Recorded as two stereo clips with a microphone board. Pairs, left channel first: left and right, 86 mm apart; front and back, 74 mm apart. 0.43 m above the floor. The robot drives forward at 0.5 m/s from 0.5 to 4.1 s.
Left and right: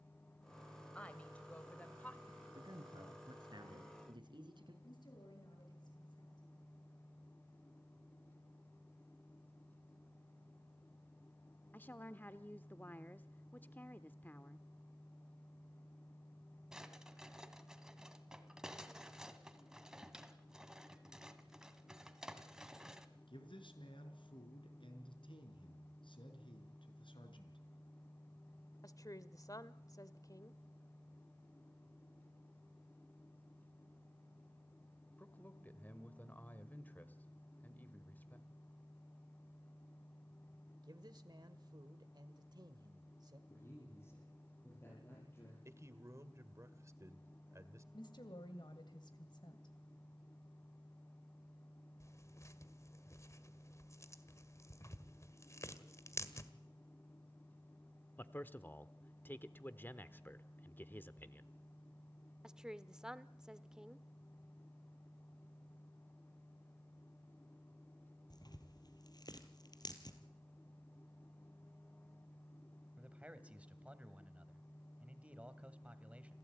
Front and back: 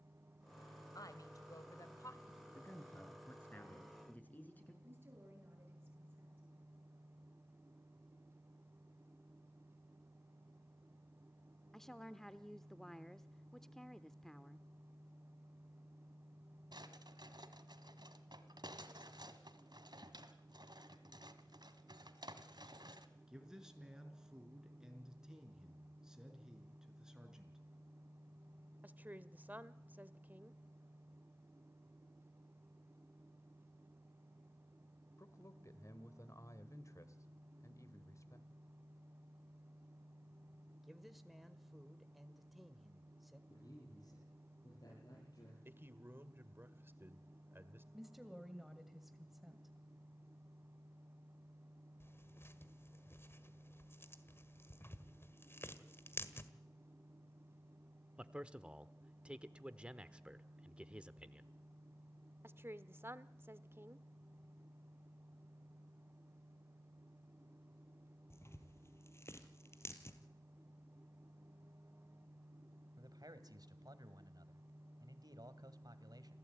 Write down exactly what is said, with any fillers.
I need to go over them hockey. But don't tell us what's happening. It is easy to get... Mister Rory nodded in small silence. I shall learn how to use the wires which carry this power. Give this man food and detain him, said he to the sergeant. As true as the sun, says the king. Brooke looked at him with an eye of interest and even respect. Give this man food and detain him, said Please, with that night dress. Icky roomed and breakfasted at Mister Mister Lorry nodded his consent. But first of all, take it to a gem expert and get his opinion. As true as the sun, says the king. For the pirates used to plunder one another, and indeed all coast populations,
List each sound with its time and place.
0.9 s a woman speaking: 20° left, 2.5 m; by 2.4 s 25° left, 2 m
2.5 s a man speaking: 60° right, 5 m; by 4.7 s 65° right, 5 m
4.8 s a woman speaking: 120° left, 9.5 m
11.7 s a woman speaking: 75° left, 0.8 m
16.7 s a drawer: 170° right, 1.8 m
23.3 s a man speaking: 100° left, 5 m
28.8 s a woman speaking: 120° left, 1.2 m
35.2 s a man speaking: 25° left, 2 m
40.8 s a man speaking: 90° right, 1.2 m
43.5 s a man speaking: 30° left, 9.5 m
45.6 s a man speaking: 130° right, 1.8 m
47.9 s a woman speaking: 95° left, 2.0 m
52.0 s tearing paper: 45° left, 1.7 m
58.2 s a man speaking: 120° left, 0.8 m
62.4 s a woman speaking: 165° right, 0.9 m
68.3 s tearing paper: 55° left, 2.5 m
73.0 s a man speaking: 165° right, 2 m